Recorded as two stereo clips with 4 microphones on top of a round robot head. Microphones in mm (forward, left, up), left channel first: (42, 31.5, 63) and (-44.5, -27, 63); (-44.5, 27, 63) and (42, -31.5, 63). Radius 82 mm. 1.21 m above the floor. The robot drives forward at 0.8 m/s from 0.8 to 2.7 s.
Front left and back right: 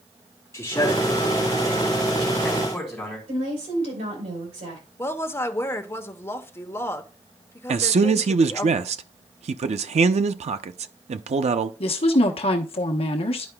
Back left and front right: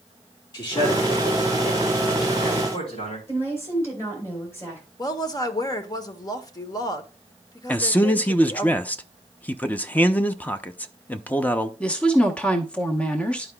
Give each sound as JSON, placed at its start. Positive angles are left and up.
{"t": 0.5, "sound": "a man speaking", "azimuth_deg": 100, "distance_m": 3.0}
{"t": 3.3, "sound": "a woman speaking", "azimuth_deg": -150, "distance_m": 4.0}
{"t": 5.0, "sound": "a woman speaking", "azimuth_deg": 100, "distance_m": 1.0}
{"t": 7.7, "sound": "a man speaking", "azimuth_deg": -140, "distance_m": 0.5}
{"t": 11.8, "sound": "a woman speaking", "azimuth_deg": 65, "distance_m": 1.0}